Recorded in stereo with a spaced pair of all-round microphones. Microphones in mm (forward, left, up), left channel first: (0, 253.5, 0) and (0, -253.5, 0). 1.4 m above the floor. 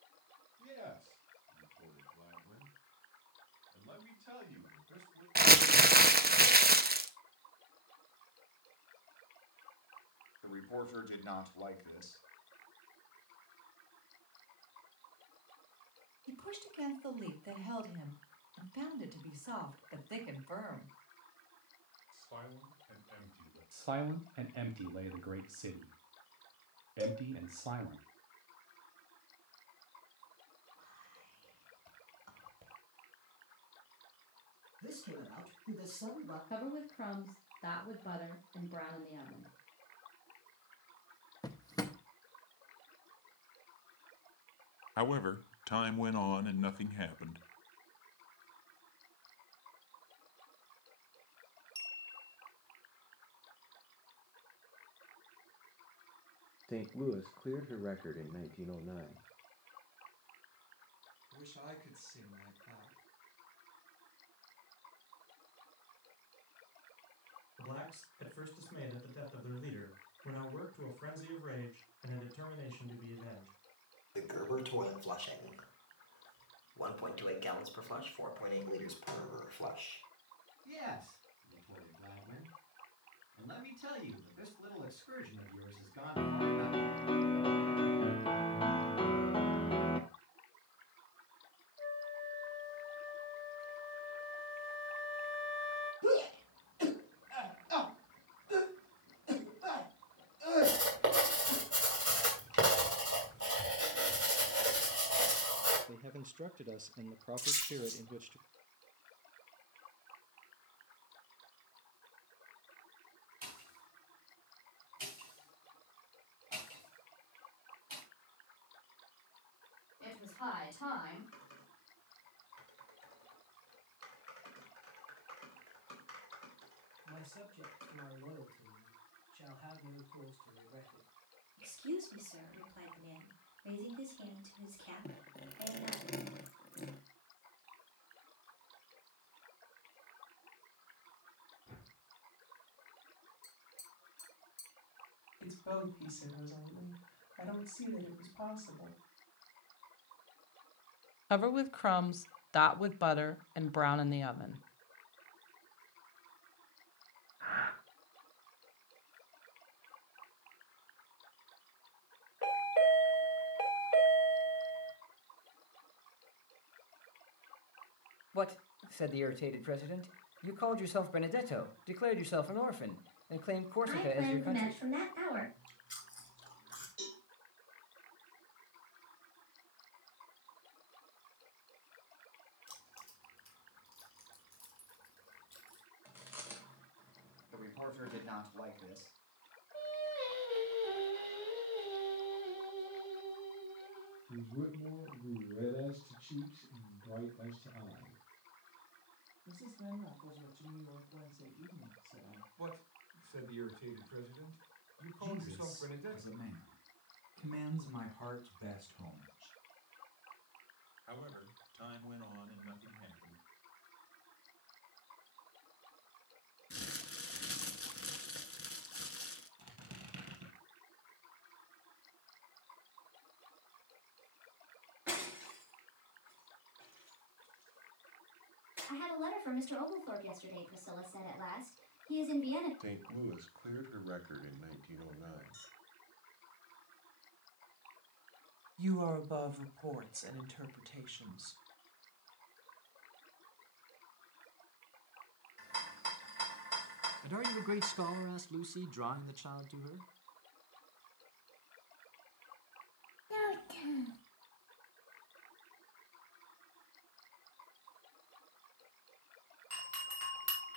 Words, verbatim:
Yes, retorted Gladwin. And let me tell you, this The reporter did not like this. He pushed against the leaf that held him and found it to be soft but thick and firm. Silent and empty. Silent and empty lay the great city. Empty and silent. This came about through the sun but cover with crumbs, dot with butter, and brown in the oven. However, time went on and nothing happened. Saint Louis cleared her record in nineteen oh nine. I wish I could sing like that. The blacks, at first dismayed at the death of their leader, were now worked to a frenzy of rage and a determination to be avenged. The Gerber toilet flushing. one point two eight gallons per flush, four point eight liters per flush. Yes, retorted Gladwin. And let me tell you that this little excursion of yours has gone far enough. They have instructed us in the proper spirit in which to It was high time. My subjects to my loyalty shall have no cause to regret it. Excuse me, sir, replied the man, raising his hand to his cap and nodding. It's both, he said resolutely. I don't see that it was possible. Cover with crumbs, dot with butter, and brown in the oven. What, said the irritated president, you called yourself Benedetto, declared yourself an orphan, and claimed Corsica as your country. I planned the match from that hour. The reporter did not like this. Is Whitmore be red as to cheeks and bright as to eye? Missus Menlock was what to New York Wednesday evening, said I. What, said the irritated president, you called Jesus yourself Benedetto? As a man, commands my heart's best homage. However, time went on and nothing happened. I had a letter from Mister Oglethorpe yesterday, Priscilla said at last. He is in Vienna. Saint Louis cleared her record in nineteen oh nine. You are above reports and interpretations. And are you a great scholar? Asked Lucy, drawing the child to her. No, Tom.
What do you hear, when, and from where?
0.6 s a man speaking: 10° right (ahead or behind), 3.5 m; by 5.2 s 80° right, 4.5 m
5.3 s crumpling: 20° right (ahead or behind), 0.7 m
10.4 s a man speaking: 70° left (ahead or behind), 1.6 m
16.3 s a woman speaking: 75° right (ahead or behind), 2 m
22.1 s a man speaking: 80° right, 2.5 m
23.7 s a man speaking: 65° right (ahead or behind), 0.9 m
27.0 s a cowbell: 85° left, 3 m
30.8 s whispering: 25° right (ahead or behind), 1.6 m
34.8 s a man speaking: 75° right (ahead or behind), 6.5 m
36.5 s a woman speaking: 15° left (ahead or behind), 1.6 m
41.4 s a drawer: 5° left (ahead or behind), 0.7 m
45.0 s a man speaking: 55° left (ahead or behind), 0.6 m
51.8 s a clink: 10° left (ahead or behind), 0.8 m
56.7 s a man speaking: 5° left (ahead or behind), 0.8 m
61.3 s a woman speaking: 20° right (ahead or behind), 4.5 m
67.6 s a man speaking: 20° left (ahead or behind), 5.5 m
74.2 s a toilet flushing: 40° left (ahead or behind), 1.7 m
80.7 s a man speaking: 55° right (ahead or behind), 8 m
86.2 s a piano: 10° left (ahead or behind), 0.8 m
91.8 s a flute: 55° right (ahead or behind), 8 m
96.0 s a shout: 45° right (ahead or behind), 6 m
100.6 s writing: 25° right (ahead or behind), 3 m
105.9 s a man speaking: 15° right (ahead or behind), 0.7 m
107.4 s a splash: 45° right (ahead or behind), 6 m
113.4 s a pop: 60° right (ahead or behind), 4.5 m
120.0 s a woman speaking: 35° left (ahead or behind), 4 m
121.3 s typing on a keyboard: 80° right, 4 m
127.0 s a man speaking: 85° right, 5 m
131.6 s a woman speaking: 60° right (ahead or behind), 7.5 m
135.1 s dripping: 15° left (ahead or behind), 1.0 m
141.7 s a whoosh: 15° right (ahead or behind), 1.9 m
143.4 s tapping: 60° left (ahead or behind), 1.7 m
145.4 s a woman speaking: 55° left (ahead or behind), 3.5 m
151.3 s a woman speaking: 70° left (ahead or behind), 0.6 m
157.4 s breathing: 45° right (ahead or behind), 0.9 m
162.4 s a chime: 70° left (ahead or behind), 1.7 m
168.3 s a man speaking: 70° left (ahead or behind), 1.0 m
173.9 s a woman speaking: 60° right (ahead or behind), 6.5 m
175.6 s chewing: 20° left (ahead or behind), 1.8 m
177.0 s a cowbell: 65° right (ahead or behind), 5.5 m
182.7 s keys jangling: 10° right (ahead or behind), 2.5 m
186.1 s chewing: 5° right (ahead or behind), 2 m
187.5 s a man speaking: 55° right (ahead or behind), 2.5 m
189.7 s singing: 60° right (ahead or behind), 5.5 m
194.3 s a man speaking: 15° left (ahead or behind), 3.5 m
199.4 s a woman speaking: 35° right (ahead or behind), 3 m
202.6 s a man speaking: 50° right (ahead or behind), 2 m
205.2 s a man speaking: 40° right (ahead or behind), 4 m
211.1 s a man speaking: 70° right (ahead or behind), 1.9 m
216.7 s crumpling: 25° left (ahead or behind), 0.8 m
219.6 s a squeak: 45° right (ahead or behind), 1.9 m
225.1 s breaking glass: 5° right (ahead or behind), 5.5 m
228.9 s a woman speaking: 30° right (ahead or behind), 5 m
232.8 s a man speaking: 65° right (ahead or behind), 1.4 m
235.5 s a clink: 45° right (ahead or behind), 6.5 m
238.8 s a woman speaking: 60° right (ahead or behind), 1.3 m
245.6 s a rattle: 75° right (ahead or behind), 2.5 m
247.2 s a man speaking: 40° right (ahead or behind), 0.7 m
253.3 s a child speaking: 50° left (ahead or behind), 1.0 m
259.7 s a doorbell: 70° right (ahead or behind), 3.5 m